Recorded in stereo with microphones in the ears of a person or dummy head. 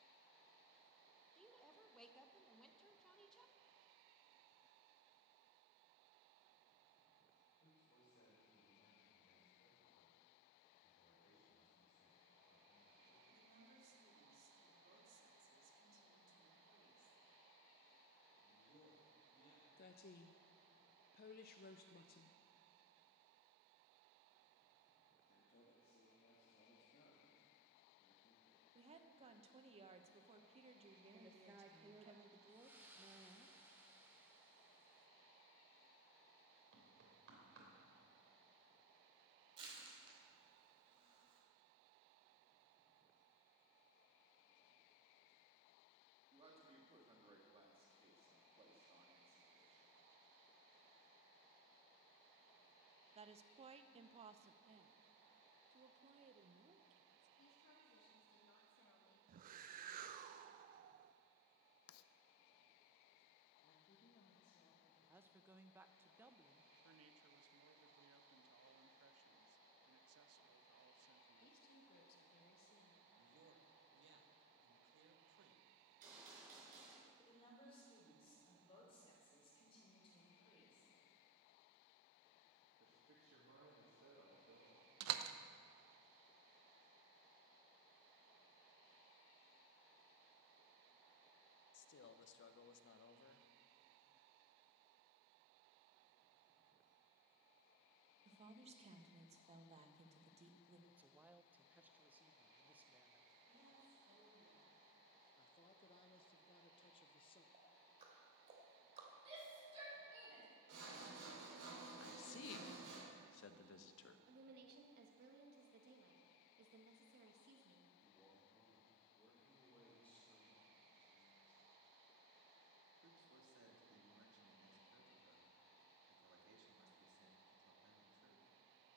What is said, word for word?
Do you ever wake up in the winter, Johnny Chuck? The number of students in both sexes continue to increase. thirteen. Polish roast mutton. We hadn't gone twenty yards before Peter drew near the sky cleared up to the door. You ought to be put under a glass case and placed on exhibition. That is quite impossible. And to apply it in your case, these transitions do not sound like As for going back to Dublin, her nature was morbidly open to all impressions and accessible to all sentiments. These two groups are very similar. New York, yeah, and clear free. The number of students of both sexes continue to increase. Just fix your mind instead of Still, the struggle was not over. The father's countenance fell back into the deep blue. It's a wild, tempestuous evening in this manner. Yes, I thought that I must have got a touch of the sun. I see, said the visitor. Illumination as brilliant as the daylight is the necessary seasoning. Groups were said to be marching against Erdogan. The delegation must be sent to tell them the truth.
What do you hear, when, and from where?
1.4 s a woman speaking: 5° left (ahead or behind), 0.8 m
7.6 s a man speaking: 55° left (ahead or behind), 5 m
13.3 s a woman speaking: 55° right (ahead or behind), 2.5 m
18.4 s a man speaking: 40° left (ahead or behind), 5 m
19.8 s a woman speaking: 45° left (ahead or behind), 0.5 m
25.3 s a man speaking: 50° left (ahead or behind), 2.5 m
28.8 s a woman speaking: 35° right (ahead or behind), 1.0 m
31.1 s a woman speaking: 10° right (ahead or behind), 0.8 m
32.5 s a splash: 10° right (ahead or behind), 2 m
36.7 s knocking: 60° right (ahead or behind), 3 m
39.6 s crushing: 25° right (ahead or behind), 4 m
46.3 s a man speaking: 30° right (ahead or behind), 1.8 m
53.1 s a woman speaking: 35° right (ahead or behind), 0.6 m
54.6 s a woman speaking: 35° right (ahead or behind), 0.7 m
57.4 s a woman speaking: 80° left, 1.8 m
59.3 s a whoosh: 50° right (ahead or behind), 0.6 m
61.9 s writing: 85° left, 0.6 m
63.6 s a woman speaking: 45° left (ahead or behind), 2 m
65.1 s a woman speaking: 10° right (ahead or behind), 0.5 m
66.8 s a man speaking: 75° right (ahead or behind), 0.7 m
71.4 s a woman speaking: 50° left (ahead or behind), 1.6 m
73.0 s a man speaking: 70° right (ahead or behind), 1.3 m
75.8 s a gunshot: 45° right (ahead or behind), 5 m
77.2 s a woman speaking: 30° left (ahead or behind), 3.5 m
82.8 s a man speaking: 80° right, 2.5 m
85.0 s a door slam: 80° right, 0.7 m
91.7 s a man speaking: 65° left (ahead or behind), 0.8 m
98.2 s a woman speaking: 35° right (ahead or behind), 1.3 m
100.9 s a man speaking: 10° right (ahead or behind), 0.6 m
103.5 s a woman speaking: 40° right (ahead or behind), 5.5 m
105.4 s a man speaking: 25° left (ahead or behind), 0.7 m
107.5 s ticking: 35° right (ahead or behind), 2.5 m
109.2 s a shout: 30° right (ahead or behind), 4.5 m
110.7 s sawing: 75° right (ahead or behind), 4.5 m
112.0 s a woman speaking: 70° left (ahead or behind), 0.9 m
114.3 s a woman speaking: 50° right (ahead or behind), 1.2 m
118.0 s a man speaking: 10° left (ahead or behind), 3 m
123.0 s a man speaking: 75° right (ahead or behind), 2 m